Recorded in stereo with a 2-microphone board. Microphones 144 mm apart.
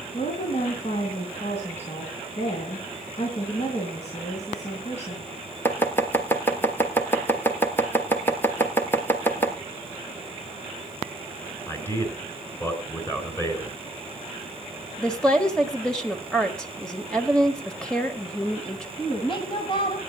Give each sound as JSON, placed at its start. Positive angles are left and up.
{"t": 0.1, "sound": "a woman speaking", "side_deg": 50, "distance_m": 3.5}
{"t": 5.7, "sound": "chopping", "side_deg": 15, "distance_m": 1.2}
{"t": 11.7, "sound": "a man speaking", "side_deg": 15, "distance_m": 5.0}
{"t": 15.0, "sound": "a woman speaking", "side_deg": 5, "distance_m": 1.3}
{"t": 19.0, "sound": "a woman speaking", "side_deg": 35, "distance_m": 1.9}